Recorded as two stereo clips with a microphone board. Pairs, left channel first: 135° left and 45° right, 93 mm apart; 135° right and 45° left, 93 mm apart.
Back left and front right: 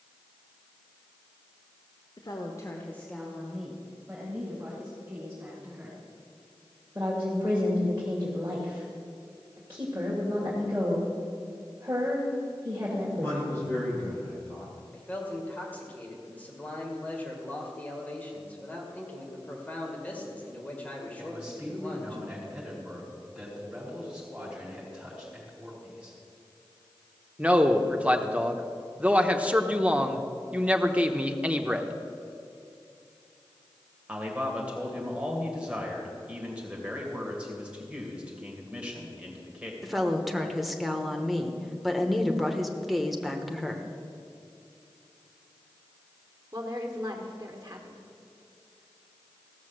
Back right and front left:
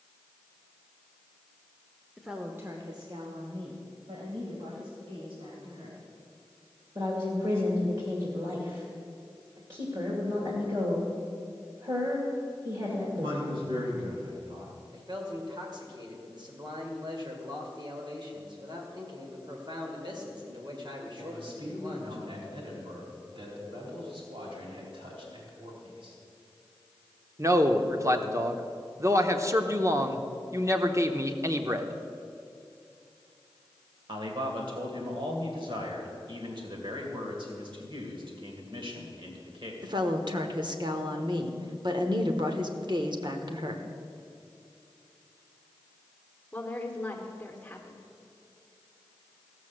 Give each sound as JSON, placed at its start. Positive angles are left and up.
{"t": 2.2, "sound": "a woman speaking", "azimuth_deg": 135, "distance_m": 1.1}
{"t": 7.0, "sound": "a woman speaking", "azimuth_deg": 20, "distance_m": 2.5}
{"t": 13.2, "sound": "a man speaking", "azimuth_deg": 70, "distance_m": 4.0}
{"t": 14.9, "sound": "a man speaking", "azimuth_deg": 65, "distance_m": 2.0}
{"t": 21.2, "sound": "a man speaking", "azimuth_deg": 35, "distance_m": 4.5}
{"t": 27.4, "sound": "a man speaking", "azimuth_deg": 20, "distance_m": 0.8}
{"t": 34.1, "sound": "a man speaking", "azimuth_deg": 30, "distance_m": 2.5}
{"t": 39.8, "sound": "a woman speaking", "azimuth_deg": 45, "distance_m": 1.1}
{"t": 46.5, "sound": "a woman speaking", "azimuth_deg": -75, "distance_m": 1.3}